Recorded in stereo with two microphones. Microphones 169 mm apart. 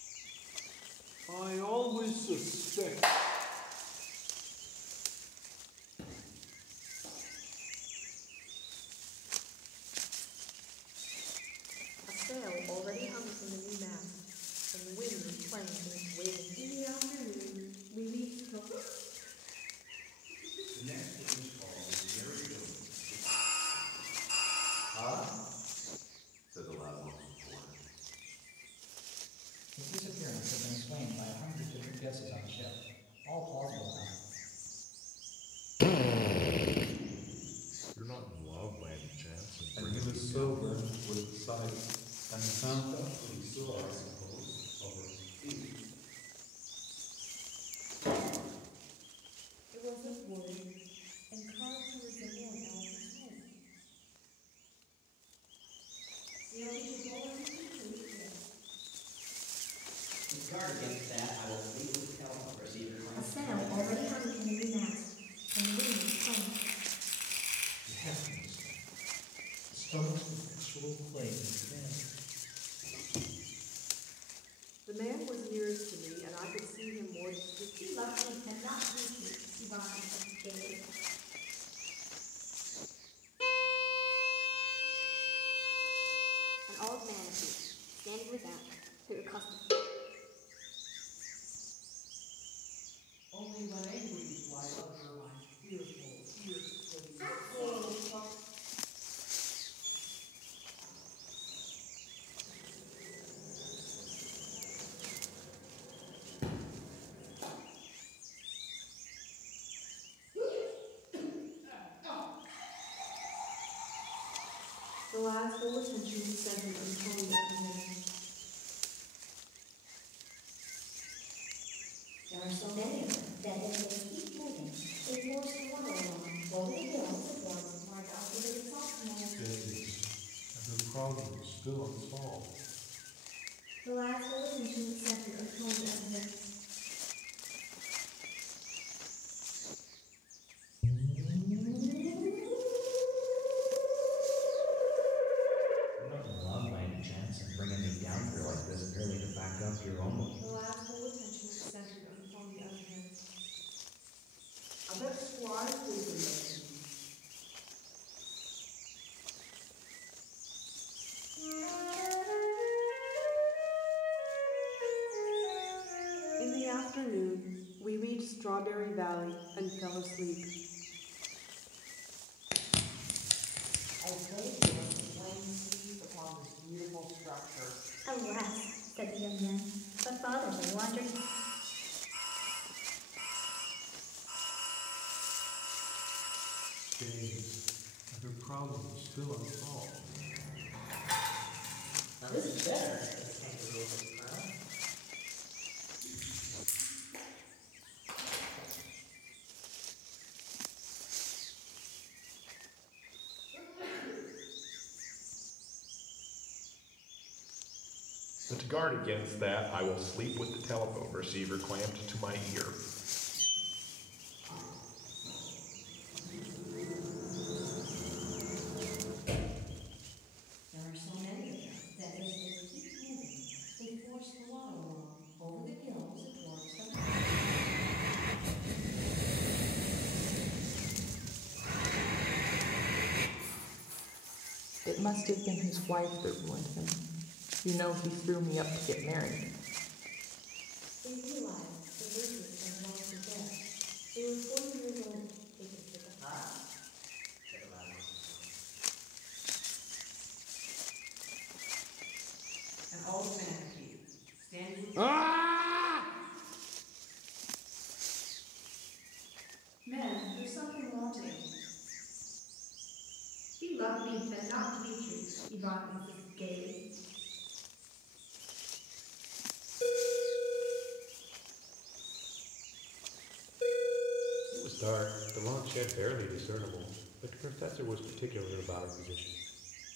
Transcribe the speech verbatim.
I always suspect. A sail already hung from the new mast, and the wind was playing in its waving. In the afternoon, we reached the The next witness call was very good. Huh? Said the loud one before. His disappearance has been explained by a hundred different guesses on the ship, all plausible now. You're not in love by any chance. And he was sober with sight, and Santa, who he saw, I suppose, over his feet. It was of wood, and carved to resemble an elf's home. The elf was always complete. To guard against that, I will leave with help of receiver. A sail already hung in the new mast, and the wind was playing. You have to understand. The stomach's perpetual plague is dead. The man was nearest to me, and I could see him more distinctly. Luckily, and not easy to see by the An old man appeared, standing without, who accustomed. Only when angry do I utter my fearful, fearful, The lad's full attention was centered on Tony and There are so many of them that if they keep moving, they force the water along over the hills of ones marked out with the soft mold. And the problem is still unsolved. The lad's full attention was centered on Tony and up your own. The lad's whole attention was centered upon the other hand. I bet Squire was in there. In the afternoon, we reached Strawberry Valley and fell asleep. I played with the flame seized upon this beautiful structure. Alas, said the young man, but father, they wandered. Days, and her problem is still unsolved. Now this is better than the kangaroo of the crown. To guard against that, I will sleep with the telephone receiver clamped to my ear. There are so many of them that as they keep moving, they force the water along over the hills and towards the mountains. It must have been his wife that ruined him. You know, he threw me up to get married. They realized the Lucas and Walter were dead. They were forty years old. They could pick up. Ah, get a lot of An old man appeared, standing. Ah! Men, there's something wanting. He loved me, but not Dmitri, Ivan insisted gaily. Dark, the launch shed barely discernible, but the professor was particular about her position.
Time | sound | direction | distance
1.3 | a man speaking | 20° right (ahead or behind) | 1.0 m
3.0 | a clap | 15° right (ahead or behind) | 6.5 m
6.0 | an explosion | 70° left (ahead or behind) | 4.5 m
12.1 | a woman speaking | 15° left (ahead or behind) | 1.3 m
16.6 | a woman speaking | 70° left (ahead or behind) | 5.5 m
18.7 | a giggle | 75° left (ahead or behind) | 4 m
20.7 | a man speaking | 80° right | 6 m
23.2 | a doorbell | 45° right (ahead or behind) | 5 m
24.9 | a man speaking | 10° left (ahead or behind) | 6 m
29.8 | a man speaking | 65° left (ahead or behind) | 2.5 m
35.8 | a drill | 60° left (ahead or behind) | 0.6 m
38.0 | a man speaking | centre (ahead or behind) | 0.9 m
39.8 | a man speaking | 35° left (ahead or behind) | 2 m
42.9 | a man speaking | 75° left (ahead or behind) | 5 m
48.0 | a door slam | 65° right (ahead or behind) | 4 m
49.7 | a woman speaking | 60° right (ahead or behind) | 1.5 m
56.5 | a woman speaking | 50° right (ahead or behind) | 4.5 m
60.3 | a man speaking | 70° right (ahead or behind) | 4.5 m
63.2 | a woman speaking | centre (ahead or behind) | 4 m
65.5 | chopping | 80° left | 1.0 m
67.9 | a man speaking | 65° left (ahead or behind) | 3.5 m
72.8 | a squeak | 10° left (ahead or behind) | 0.9 m
74.9 | a woman speaking | 5° left (ahead or behind) | 1.1 m
77.8 | a woman speaking | 40° right (ahead or behind) | 4 m
83.4 | a violin | 35° left (ahead or behind) | 0.5 m
86.7 | a woman speaking | 25° right (ahead or behind) | 0.8 m
89.7 | a cowbell | 35° left (ahead or behind) | 0.6 m
93.3 | a woman speaking | 35° left (ahead or behind) | 2 m
97.2 | a child speaking | 80° right | 5 m
99.8 | a sliding door | 25° left (ahead or behind) | 5.5 m
106.4 | an explosion | 80° right | 4 m
110.3 | a shout | 60° right (ahead or behind) | 5.5 m
112.5 | a running tap | 80° right | 5 m
115.1 | a woman speaking | 35° left (ahead or behind) | 1.4 m
117.3 | a violin | 60° right (ahead or behind) | 0.8 m
122.3 | a woman speaking | 70° left (ahead or behind) | 6 m
127.8 | a woman speaking | 35° right (ahead or behind) | 3 m
129.2 | a man speaking | 35° left (ahead or behind) | 2.5 m
133.8 | a woman speaking | 80° left | 3.5 m
140.8 | a whoosh | 50° left (ahead or behind) | 1.0 m
146.0 | a man speaking | 30° left (ahead or behind) | 6.5 m
150.4 | a woman speaking | 55° right (ahead or behind) | 2.5 m
154.9 | a woman speaking | 5° right (ahead or behind) | 5 m
161.4 | a flute | 65° left (ahead or behind) | 1.9 m
166.4 | a woman speaking | 20° left (ahead or behind) | 1.0 m
172.5 | chewing | 40° left (ahead or behind) | 0.7 m
174.0 | a woman speaking | 30° right (ahead or behind) | 2.0 m
178.1 | a woman speaking | 5° right (ahead or behind) | 1.8 m
181.1 | a doorbell | 15° left (ahead or behind) | 5 m
186.8 | a man speaking | 10° left (ahead or behind) | 3 m
190.0 | a dropped coin | centre (ahead or behind) | 3.5 m
192.2 | a man speaking | 35° left (ahead or behind) | 5.5 m
196.0 | crushing | 65° right (ahead or behind) | 3.5 m
198.1 | a pop | 55° left (ahead or behind) | 5.5 m
203.5 | a sneeze | 30° right (ahead or behind) | 5.5 m
208.5 | a man speaking | 5° right (ahead or behind) | 1.3 m
213.3 | a sliding door | 35° right (ahead or behind) | 1.6 m
219.3 | a door slam | 65° right (ahead or behind) | 3 m
220.7 | a woman speaking | 70° right (ahead or behind) | 3.5 m
226.9 | breathing | 70° right (ahead or behind) | 0.6 m
233.4 | cutlery clinking | 35° left (ahead or behind) | 4 m
234.8 | a woman speaking | 25° left (ahead or behind) | 0.8 m
241.0 | a woman speaking | 35° left (ahead or behind) | 1.7 m
246.2 | a man speaking | 40° right (ahead or behind) | 6 m
252.9 | a woman speaking | 65° right (ahead or behind) | 3 m
255.0 | a scream | 15° right (ahead or behind) | 0.7 m
259.9 | a woman speaking | 30° right (ahead or behind) | 6 m
263.6 | a woman speaking | 65° right (ahead or behind) | 4 m
269.8 | a phone ringing | 45° left (ahead or behind) | 1.0 m
274.5 | a man speaking | 40° right (ahead or behind) | 1.0 m